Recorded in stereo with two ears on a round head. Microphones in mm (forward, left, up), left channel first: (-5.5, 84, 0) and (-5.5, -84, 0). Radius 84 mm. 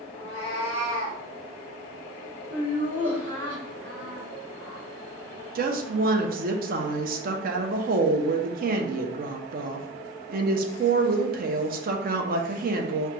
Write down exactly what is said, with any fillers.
Just one of Zip's eyes stuck out of a hole where the candy had dropped off, and his poor little tail stuck out like a handle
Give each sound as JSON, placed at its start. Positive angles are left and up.
{"t": 0.1, "sound": "a cat meowing", "side_deg": 40, "distance_m": 2.0}
{"t": 2.5, "sound": "laughter", "side_deg": 10, "distance_m": 2.0}
{"t": 5.5, "sound": "a woman speaking", "side_deg": -50, "distance_m": 0.6}